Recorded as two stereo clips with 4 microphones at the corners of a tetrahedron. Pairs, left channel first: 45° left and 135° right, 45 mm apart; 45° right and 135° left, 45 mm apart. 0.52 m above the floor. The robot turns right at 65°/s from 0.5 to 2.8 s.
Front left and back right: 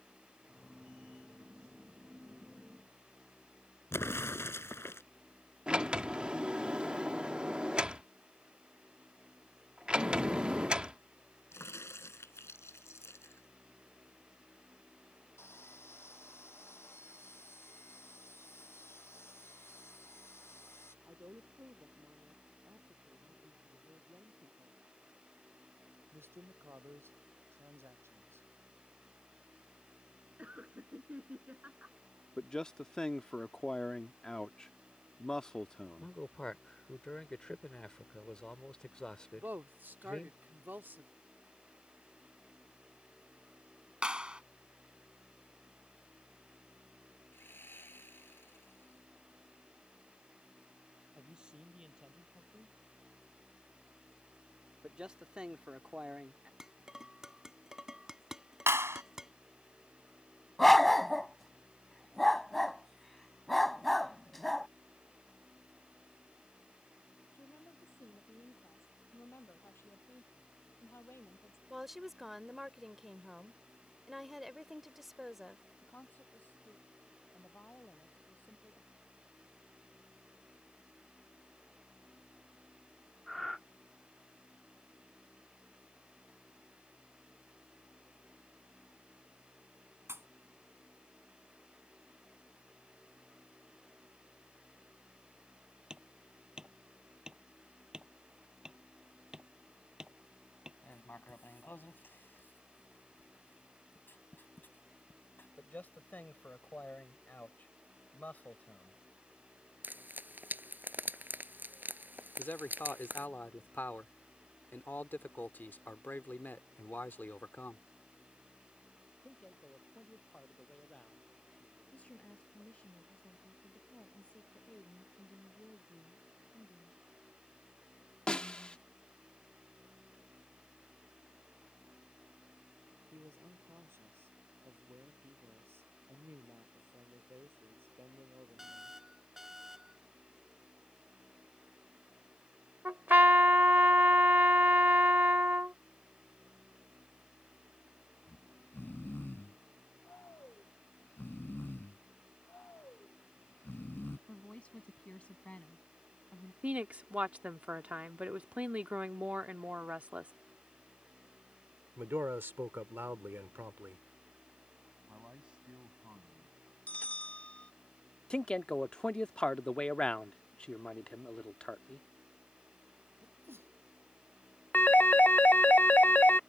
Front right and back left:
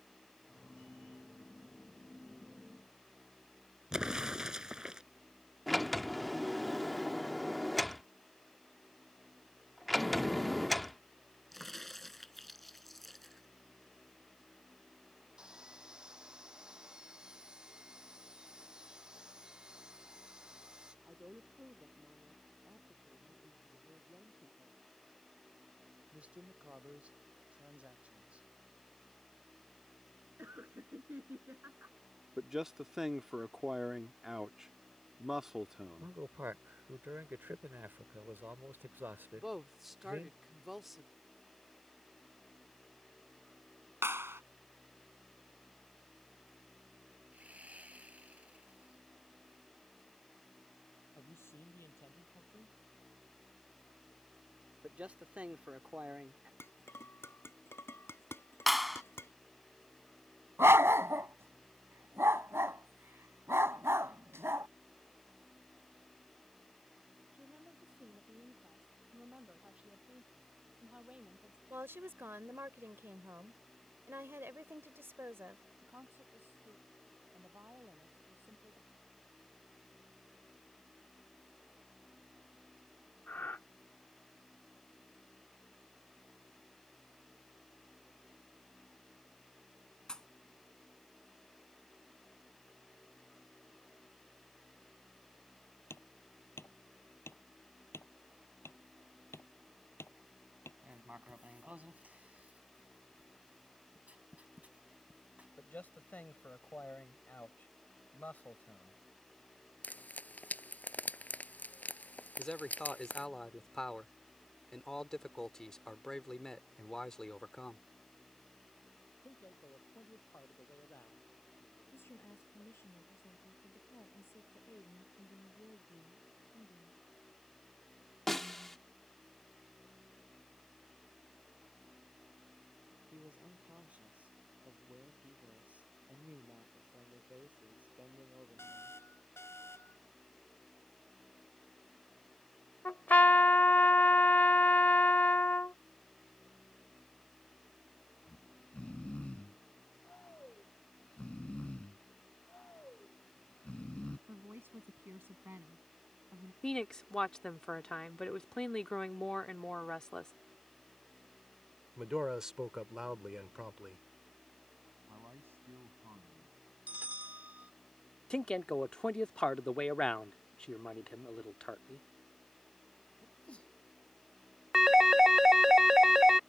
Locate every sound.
3.9 s an explosion: 60° left
5.7 s a sliding door: 135° right
11.5 s a crack: 45° left
15.4 s sawing: 65° left
21.1 s a woman speaking: 165° right
26.1 s a man speaking: 160° right
30.4 s laughter: 170° left
32.4 s a man speaking: 85° left
36.0 s a man speaking: 115° left
39.3 s a woman speaking: 140° right
44.0 s a clap: 155° left
47.3 s sawing: 80° left
51.1 s a man speaking: 65° right
54.8 s a man speaking: 170° left
56.6 s dishes clattering: 60° right
58.7 s a clap: 135° right
60.6 s a dog barking: 130° left
67.3 s a woman speaking: 70° left
71.7 s a woman speaking: 140° left
75.8 s a woman speaking: 95° left
83.3 s breathing: 45° right
90.1 s a pop: 115° right
95.9 s hammering: 60° right
100.8 s writing: 85° left
105.6 s a man speaking: straight ahead
109.8 s frying: 90° right
112.4 s a man speaking: 30° left
119.2 s a man speaking: 20° right
121.9 s a woman speaking: 15° right
128.3 s a snare drum: 35° left
133.1 s a man speaking: 165° right
138.6 s an alarm: 55° right
142.8 s a trumpet: 90° right
148.3 s snoring: 15° left
154.3 s a woman speaking: 105° left
156.6 s a woman speaking: 105° right
162.0 s a man speaking: 150° right
165.1 s a man speaking: 160° left
166.9 s a bell: 95° left
168.3 s a man speaking: 5° left
173.2 s a sneeze: 105° right
174.7 s a phone ringing: 65° left